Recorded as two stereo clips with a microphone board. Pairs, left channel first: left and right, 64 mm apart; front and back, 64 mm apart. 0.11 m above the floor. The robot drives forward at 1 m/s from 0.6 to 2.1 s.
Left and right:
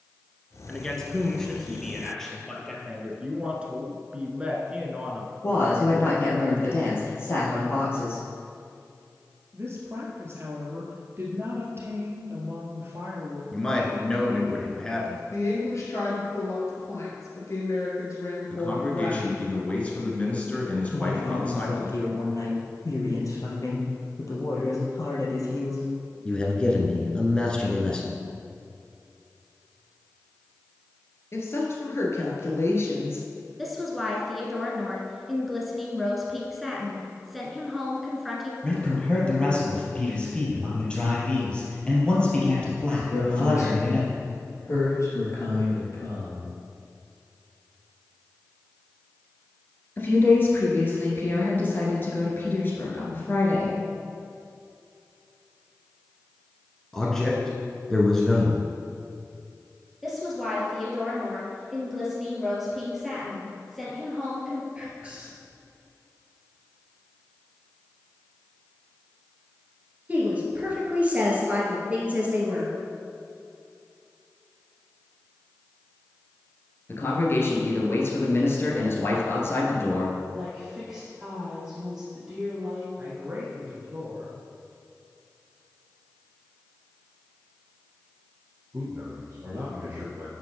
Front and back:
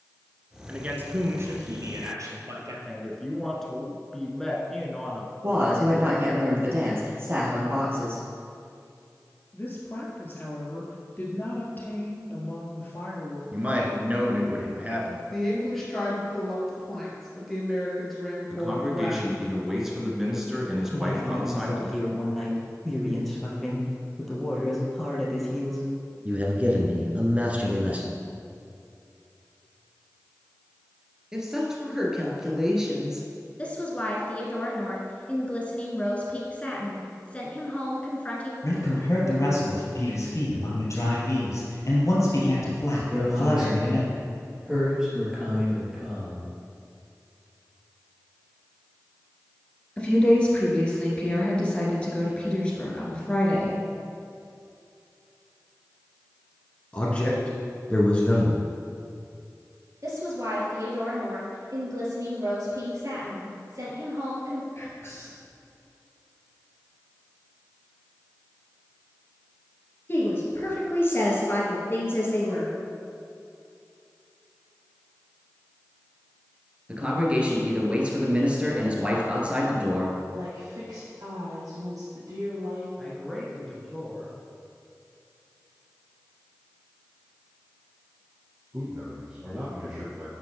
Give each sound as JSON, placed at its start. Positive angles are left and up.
{"t": 0.7, "sound": "a man speaking", "azimuth_deg": 145, "distance_m": 1.1}
{"t": 2.9, "sound": "a man speaking", "azimuth_deg": -70, "distance_m": 1.1}
{"t": 5.4, "sound": "a woman speaking", "azimuth_deg": 135, "distance_m": 2.5}
{"t": 9.5, "sound": "a woman speaking", "azimuth_deg": -50, "distance_m": 1.9}
{"t": 13.5, "sound": "a man speaking", "azimuth_deg": 155, "distance_m": 1.3}
{"t": 15.3, "sound": "a woman speaking", "azimuth_deg": 85, "distance_m": 2.5}
{"t": 18.5, "sound": "a man speaking", "azimuth_deg": 105, "distance_m": 1.7}
{"t": 20.9, "sound": "a man speaking", "azimuth_deg": 90, "distance_m": 2.5}
{"t": 26.2, "sound": "a man speaking", "azimuth_deg": 145, "distance_m": 1.2}
{"t": 31.3, "sound": "a woman speaking", "azimuth_deg": 100, "distance_m": 1.7}
{"t": 33.6, "sound": "a woman speaking", "azimuth_deg": -5, "distance_m": 1.3}
{"t": 38.6, "sound": "a man speaking", "azimuth_deg": 20, "distance_m": 2.5}
{"t": 43.1, "sound": "a man speaking", "azimuth_deg": 100, "distance_m": 3.0}
{"t": 50.0, "sound": "a woman speaking", "azimuth_deg": 65, "distance_m": 1.7}
{"t": 56.9, "sound": "a man speaking", "azimuth_deg": 15, "distance_m": 1.1}
{"t": 60.0, "sound": "a woman speaking", "azimuth_deg": -175, "distance_m": 2.5}
{"t": 64.8, "sound": "whispering", "azimuth_deg": -25, "distance_m": 2.0}
{"t": 70.1, "sound": "a woman speaking", "azimuth_deg": -30, "distance_m": 2.0}
{"t": 76.9, "sound": "a man speaking", "azimuth_deg": 115, "distance_m": 1.6}
{"t": 80.3, "sound": "a woman speaking", "azimuth_deg": -170, "distance_m": 2.5}
{"t": 83.0, "sound": "a man speaking", "azimuth_deg": -80, "distance_m": 1.7}
{"t": 88.7, "sound": "a man speaking", "azimuth_deg": -130, "distance_m": 2.0}